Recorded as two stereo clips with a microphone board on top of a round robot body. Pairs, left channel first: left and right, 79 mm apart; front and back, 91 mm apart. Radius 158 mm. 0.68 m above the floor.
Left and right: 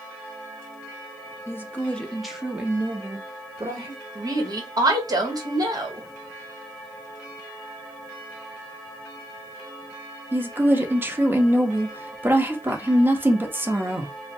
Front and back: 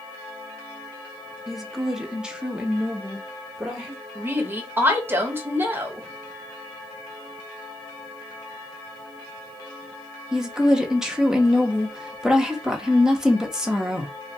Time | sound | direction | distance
1.5 | a woman speaking | 90° left | 0.9 m
4.2 | a woman speaking | 115° right | 1.2 m
10.3 | a woman speaking | 105° right | 1.1 m